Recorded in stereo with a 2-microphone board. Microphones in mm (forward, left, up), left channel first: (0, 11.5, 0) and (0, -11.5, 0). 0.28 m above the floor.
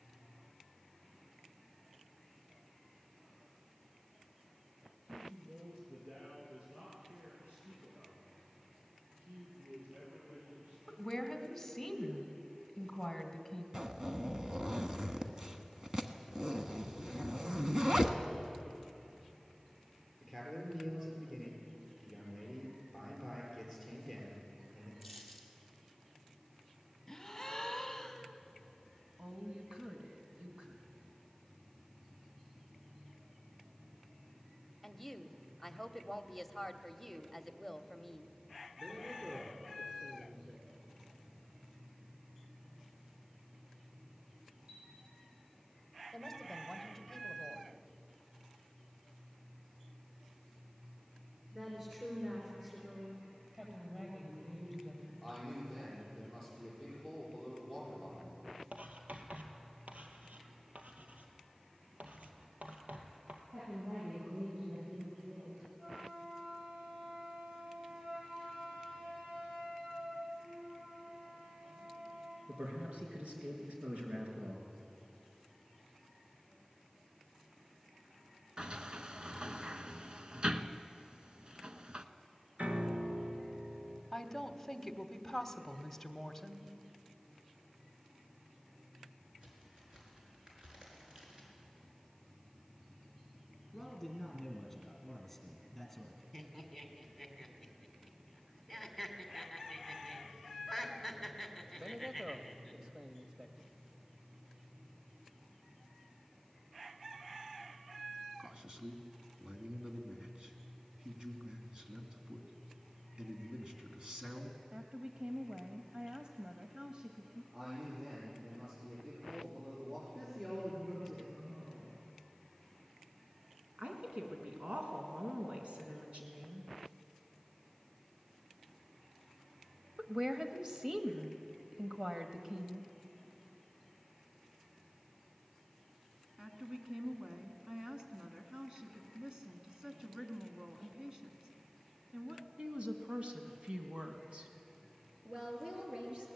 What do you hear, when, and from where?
5.0 s a man speaking: 50° right (ahead or behind), 4 m; by 10.8 s 70° right (ahead or behind), 7.5 m
10.9 s a woman speaking: 10° left (ahead or behind), 2 m
13.7 s a zipper: 30° right (ahead or behind), 1.2 m
20.2 s a man speaking: 15° right (ahead or behind), 7 m
25.0 s a dropped coin: 10° right (ahead or behind), 3 m
27.1 s a gasp: 10° left (ahead or behind), 1.4 m
29.2 s a woman speaking: 40° right (ahead or behind), 2.5 m
34.8 s a woman speaking: 5° left (ahead or behind), 1.0 m
38.8 s a man speaking: 10° right (ahead or behind), 3.5 m
44.7 s a chime: 60° right (ahead or behind), 6.5 m
46.1 s a woman speaking: 5° left (ahead or behind), 1.4 m
51.5 s a woman speaking: 25° right (ahead or behind), 4.5 m
53.5 s a woman speaking: 20° right (ahead or behind), 8 m
55.2 s a man speaking: 20° right (ahead or behind), 9.5 m
58.7 s writing: 85° right, 2 m
63.5 s a woman speaking: 65° right (ahead or behind), 9 m
65.8 s a flute: 65° right (ahead or behind), 8.5 m
72.5 s a man speaking: 70° right (ahead or behind), 4.5 m
78.6 s a sliding door: 40° right (ahead or behind), 0.8 m
82.6 s a piano: 80° right, 1.6 m
84.1 s a woman speaking: 10° left (ahead or behind), 1.2 m
89.4 s a crack: 30° right (ahead or behind), 4.5 m
93.7 s a man speaking: 5° left (ahead or behind), 2.5 m
96.3 s laughter: centre (ahead or behind), 2.5 m
101.8 s a man speaking: 30° right (ahead or behind), 1.3 m
108.4 s a man speaking: 40° right (ahead or behind), 2.5 m
114.7 s a woman speaking: 40° right (ahead or behind), 1.2 m
117.5 s a man speaking: 45° right (ahead or behind), 6.5 m
120.2 s a woman speaking: 35° right (ahead or behind), 4.5 m
123.8 s a woman speaking: 55° right (ahead or behind), 3.5 m
130.0 s a woman speaking: 25° right (ahead or behind), 1.2 m
136.4 s a woman speaking: 35° right (ahead or behind), 2.5 m
142.6 s a woman speaking: 50° right (ahead or behind), 2 m
145.2 s a woman speaking: 45° right (ahead or behind), 5 m